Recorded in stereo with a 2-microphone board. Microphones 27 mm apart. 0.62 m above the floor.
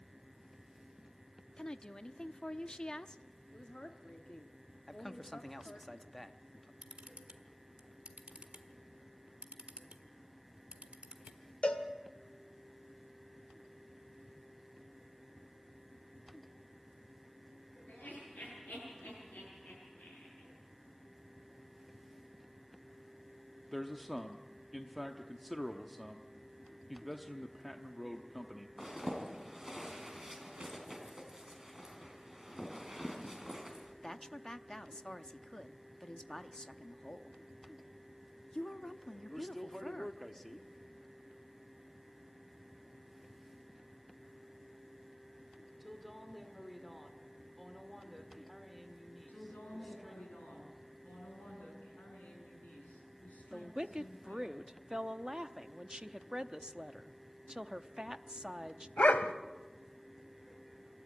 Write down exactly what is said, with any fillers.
Can I do anything for you, she asked. It was heartbreaking. I've come for something else besides a bet. There's a sum, in fact a considerable sum, invested in the Patton Road Company. Batchelor backed out as far as he could, but his body stuck in the hole. You are rumpling your You're beautiful fur. You're still hard at work, I see. Till dawn they hurried on. Oh, no wonder, carrying Eunice. Till dawn they hurried on. Oh, no wonder, carrying Eunice. The wicked brute fell a-laughing when she had read this letter, till her fat sides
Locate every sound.
1.6 s a woman speaking: 30° left (ahead or behind), 0.7 m
3.5 s a woman speaking: 40° left (ahead or behind), 1.1 m
4.9 s a man speaking: 10° left (ahead or behind), 0.8 m
6.8 s a camera shutter: 45° right (ahead or behind), 1.4 m
11.6 s a cowbell: 50° left (ahead or behind), 1.3 m
17.9 s laughter: 75° left (ahead or behind), 8.5 m
23.7 s a man speaking: 5° left (ahead or behind), 0.7 m
28.8 s a zipper: 20° right (ahead or behind), 3.5 m
34.0 s a woman speaking: 35° left (ahead or behind), 0.7 m
39.3 s a man speaking: 15° left (ahead or behind), 1.1 m
45.8 s a woman speaking: centre (ahead or behind), 1.7 m
49.3 s a woman speaking: 75° left (ahead or behind), 7 m
53.5 s a woman speaking: 30° right (ahead or behind), 0.6 m
59.0 s a dog barking: 75° left (ahead or behind), 0.9 m